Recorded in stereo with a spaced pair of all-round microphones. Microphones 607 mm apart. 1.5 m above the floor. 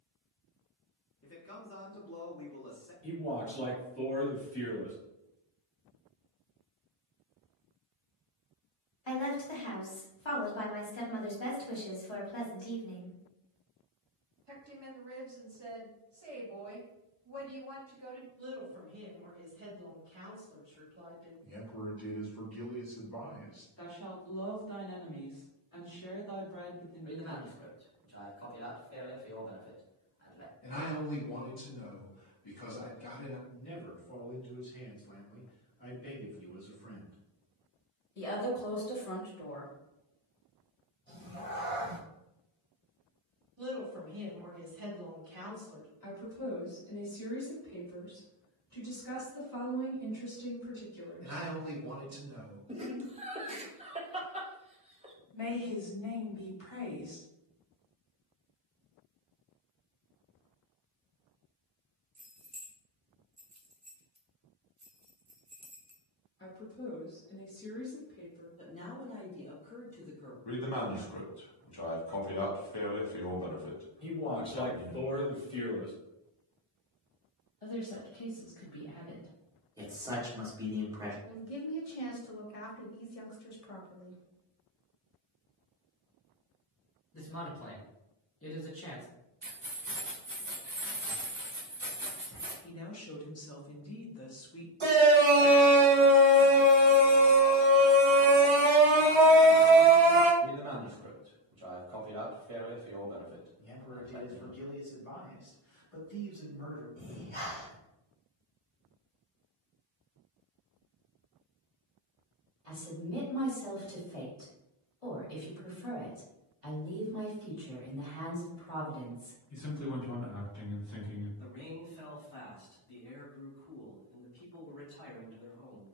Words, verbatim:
If it comes on to blow, we will ascend. He walks like Thor the Fearless. I left the house, followed by my stepmother's best wishes for a pleasant evening. Tucked him in the ribs and said, "Say, boy, what do you want to go to?" Little from him or his headlong counselors, replied to. The emperor did as Vergilius advised. Thou shalt love thine enemies and share thy bread with the. Read the manuscript, which I have copied out fairly for your benefit. And let. And I only wanted to know, because I got it up. Never fall into his hands, Langley. I beg of you as a friend. The other closed the front door. Little from him or his headlong counselors. I propose, in a series of papers, to discuss the following interesting particulars. And I only wanted to know. May his name be praised. I propose, in a series of papers. But now an idea occurred to the girl. Read the manuscript, which I have copied out fairly for your benefit. He walks like Thor the Fearless. Other such cases could be added. Yet such must be the impression. And give me a chance to look after these youngsters properly. This monoplane, it is a chance. He now showed himself indeed the sweet. Did as Vergilius advised, but thieves and murder. I submit myself to fate, or if you prefer it, I leave my future in the hands of Providence. He simply went on acting and thinking. The rain fell fast, the air grew cool, and the people were retiring to their homes.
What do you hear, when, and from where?
1.2 s a man speaking: 25° left (ahead or behind), 1.0 m
3.0 s a man speaking: 10° left (ahead or behind), 1.2 m
9.1 s a woman speaking: 45° left (ahead or behind), 1.0 m
14.5 s a woman speaking: 45° right (ahead or behind), 0.9 m
18.4 s a woman speaking: 20° right (ahead or behind), 1.1 m
21.4 s a man speaking: 35° left (ahead or behind), 0.8 m
23.8 s a woman speaking: 35° left (ahead or behind), 1.0 m
27.0 s a man speaking: 25° left (ahead or behind), 1.4 m
30.6 s a man speaking: 40° left (ahead or behind), 0.8 m
33.5 s a man speaking: 20° left (ahead or behind), 1.3 m
38.2 s a woman speaking: 70° left (ahead or behind), 0.8 m
41.1 s a cat meowing: 20° left (ahead or behind), 0.9 m
43.6 s a woman speaking: 35° right (ahead or behind), 1.2 m
46.0 s a woman speaking: 40° left (ahead or behind), 1.1 m
51.2 s a man speaking: 25° right (ahead or behind), 0.8 m
52.7 s laughter: 10° right (ahead or behind), 0.5 m
55.3 s a woman speaking: 45° left (ahead or behind), 1.1 m
62.1 s keys jangling: 30° right (ahead or behind), 0.5 m
66.4 s a woman speaking: 20° left (ahead or behind), 0.5 m
68.6 s a woman speaking: 10° left (ahead or behind), 0.8 m
70.5 s a man speaking: 40° left (ahead or behind), 0.8 m
74.0 s a man speaking: 10° left (ahead or behind), 1.0 m
77.6 s a woman speaking: 60° left (ahead or behind), 0.6 m
79.8 s a man speaking: 5° right (ahead or behind), 0.9 m
81.2 s a woman speaking: 70° left (ahead or behind), 0.7 m
87.1 s a man speaking: 25° left (ahead or behind), 0.7 m
89.4 s keys jangling: 35° right (ahead or behind), 0.7 m
92.6 s a woman speaking: 25° left (ahead or behind), 0.5 m
94.8 s a shout: 50° right (ahead or behind), 0.7 m
100.4 s a man speaking: 50° right (ahead or behind), 0.7 m
103.6 s a man speaking: 55° left (ahead or behind), 1.5 m
107.0 s breathing: 15° left (ahead or behind), 1.0 m
112.7 s a woman speaking: 75° left (ahead or behind), 1.1 m
119.5 s a man speaking: 30° left (ahead or behind), 0.9 m
121.4 s a man speaking: 60° left (ahead or behind), 1.3 m